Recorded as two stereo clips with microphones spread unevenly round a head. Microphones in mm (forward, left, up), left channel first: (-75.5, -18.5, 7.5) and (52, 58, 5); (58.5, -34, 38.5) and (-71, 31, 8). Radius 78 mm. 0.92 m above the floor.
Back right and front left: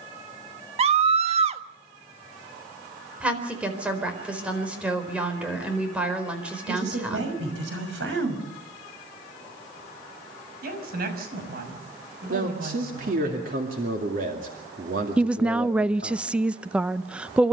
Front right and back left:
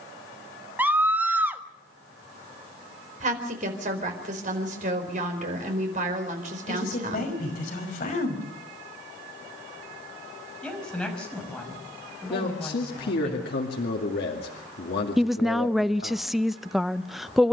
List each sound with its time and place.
0.8 s a scream: 80° left, 1.2 m
3.2 s a woman speaking: 115° left, 4.5 m
6.7 s a man speaking: 10° left, 6 m
10.6 s a woman speaking: 60° left, 5.5 m
12.3 s a man speaking: 5° right, 2.5 m
15.2 s a woman speaking: 100° left, 0.5 m